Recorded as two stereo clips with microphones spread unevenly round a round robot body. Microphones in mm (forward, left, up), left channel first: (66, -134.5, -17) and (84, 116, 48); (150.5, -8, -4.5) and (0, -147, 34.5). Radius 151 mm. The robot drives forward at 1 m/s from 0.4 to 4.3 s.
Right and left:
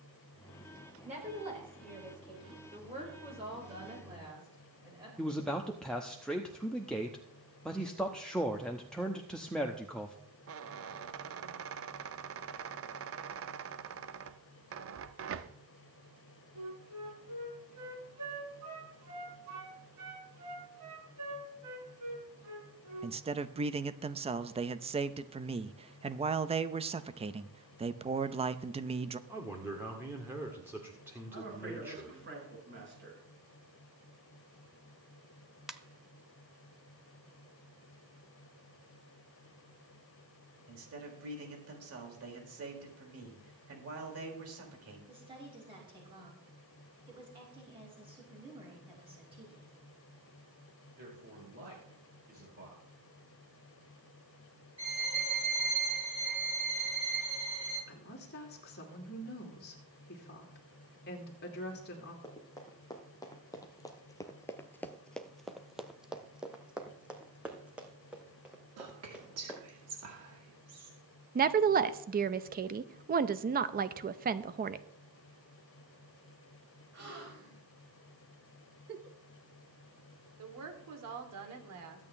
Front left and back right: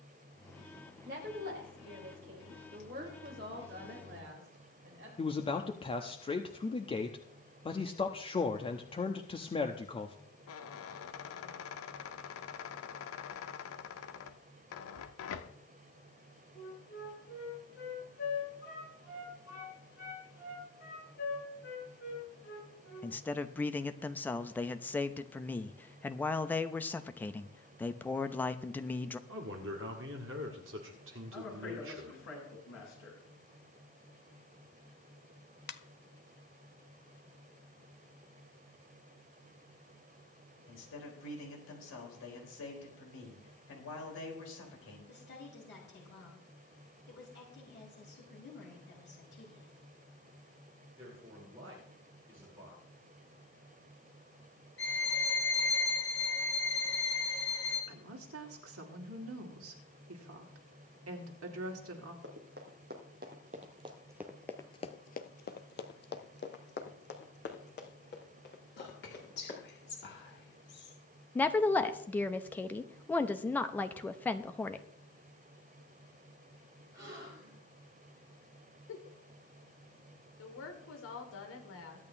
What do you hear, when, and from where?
1.1 s a woman speaking: 160° left, 3.5 m; by 2.6 s 165° left, 5 m
2.7 s a woman speaking: 155° left, 2.5 m; by 5.1 s 165° left, 4 m
5.2 s a man speaking: 15° right, 1.0 m
10.5 s a squeak: 50° left, 0.8 m
16.6 s a flute: 100° left, 4 m
23.0 s a man speaking: 15° left, 0.7 m
29.3 s a man speaking: 170° left, 1.7 m
31.3 s a man speaking: 40° left, 9.5 m
35.7 s a ringtone: straight ahead, 1.0 m
40.7 s a man speaking: 55° left, 4 m
45.1 s a woman speaking: 15° left, 4 m
51.0 s a man speaking: 145° left, 8.5 m
54.8 s a violin: 20° left, 9 m
57.9 s a woman speaking: 140° right, 2.5 m
62.2 s running footsteps: straight behind, 2.5 m; by 69.7 s 5° left, 4.5 m
68.8 s whispering: 60° left, 2.5 m
71.3 s a woman speaking: 60° left, 0.6 m
76.9 s a gasp: 145° left, 6.5 m
78.9 s a giggle: 35° left, 1.8 m
80.4 s a woman speaking: 65° left, 2.5 m